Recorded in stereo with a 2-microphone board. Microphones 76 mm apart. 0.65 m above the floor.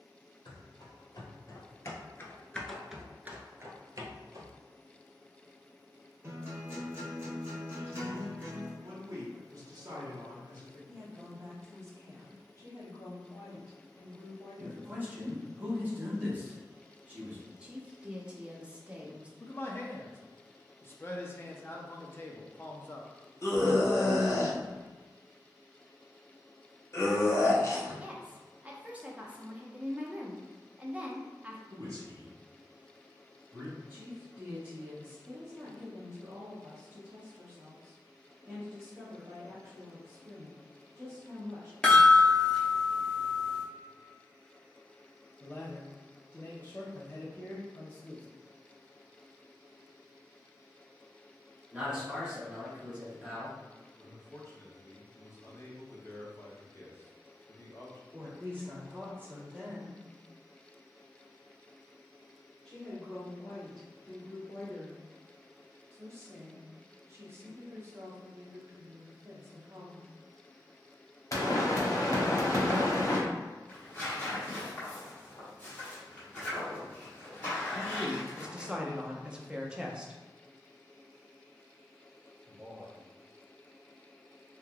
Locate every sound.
0.5 s running footsteps: 65° left (ahead or behind), 1.3 m; by 4.6 s 55° right (ahead or behind), 1.0 m
6.2 s a guitar: 30° right (ahead or behind), 1.2 m
8.8 s a man speaking: 50° right (ahead or behind), 1.4 m
10.9 s a woman speaking: 40° right (ahead or behind), 1.0 m
12.6 s a woman speaking: 45° left (ahead or behind), 1.2 m
14.6 s a man speaking: 20° right (ahead or behind), 1.1 m
17.5 s a woman speaking: 15° right (ahead or behind), 0.6 m
19.4 s a man speaking: 30° left (ahead or behind), 0.5 m
23.4 s a scream: 40° left (ahead or behind), 0.8 m
28.0 s a woman speaking: 20° right (ahead or behind), 0.5 m
31.7 s a man speaking: 55° right (ahead or behind), 1.9 m
33.8 s a woman speaking: 25° right (ahead or behind), 1.0 m
35.3 s a woman speaking: 30° right (ahead or behind), 0.9 m
41.8 s a chime: 10° left (ahead or behind), 0.7 m
45.4 s a man speaking: 25° left (ahead or behind), 0.7 m
51.7 s a man speaking: 10° right (ahead or behind), 1.5 m
54.0 s a man speaking: 35° left (ahead or behind), 0.9 m
58.1 s a woman speaking: 25° right (ahead or behind), 1.5 m
62.6 s a woman speaking: 10° left (ahead or behind), 1.6 m
65.9 s a woman speaking: 35° right (ahead or behind), 0.9 m
71.3 s a pop: 45° left (ahead or behind), 1.0 m
73.7 s tearing paper: 25° left (ahead or behind), 1.2 m
77.7 s a man speaking: 15° right (ahead or behind), 0.5 m
82.5 s a man speaking: 15° right (ahead or behind), 1.1 m